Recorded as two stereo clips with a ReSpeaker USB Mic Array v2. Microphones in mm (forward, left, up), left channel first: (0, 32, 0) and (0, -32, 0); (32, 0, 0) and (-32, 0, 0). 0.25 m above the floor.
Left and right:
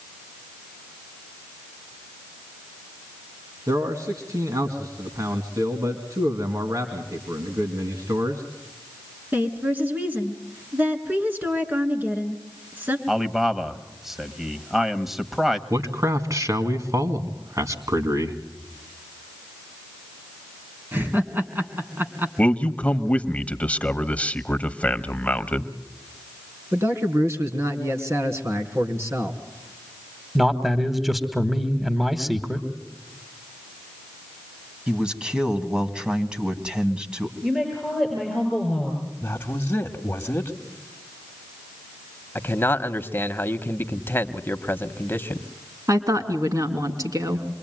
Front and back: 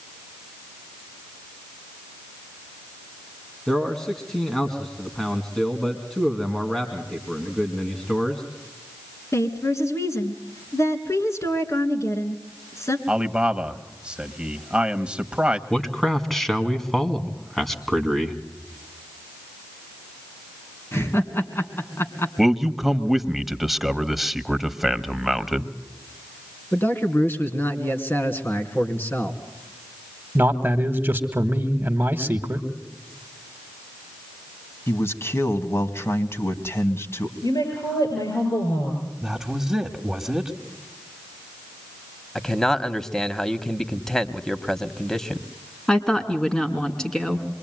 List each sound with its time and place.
3.7 s a man speaking: 80° right, 2 m
9.3 s a woman speaking: 30° right, 3 m
13.1 s a man speaking: 170° right, 1.1 m
15.7 s a man speaking: 85° right, 2 m
20.9 s laughter: 40° right, 3 m
22.4 s a man speaking: 100° left, 1.0 m
26.7 s a man speaking: 50° right, 3 m
30.4 s a man speaking: 175° right, 1.4 m
34.9 s a man speaking: 20° right, 2.0 m
37.4 s a woman speaking: 5° right, 6 m
39.2 s a man speaking: 110° left, 1.3 m
42.4 s a man speaking: 80° left, 1.1 m
45.9 s a woman speaking: 80° right, 3 m